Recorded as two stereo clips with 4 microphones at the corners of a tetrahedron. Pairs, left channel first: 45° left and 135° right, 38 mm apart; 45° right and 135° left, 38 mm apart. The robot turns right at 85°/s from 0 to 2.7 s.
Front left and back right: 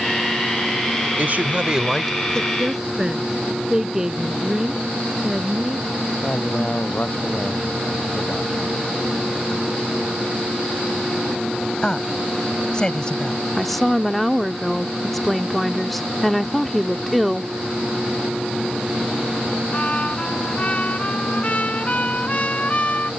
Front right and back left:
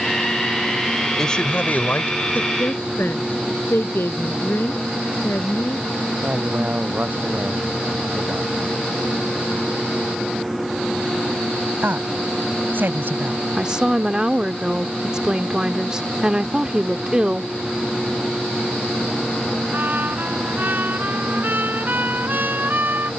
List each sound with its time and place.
1.2 s a man speaking: 120° right; by 2.5 s 10° right
2.6 s a woman speaking: 65° right; by 5.9 s 60° right
6.2 s a man speaking: 90° left
11.8 s a woman speaking: 115° left
13.6 s a woman speaking: 120° left
19.7 s a trumpet: 100° left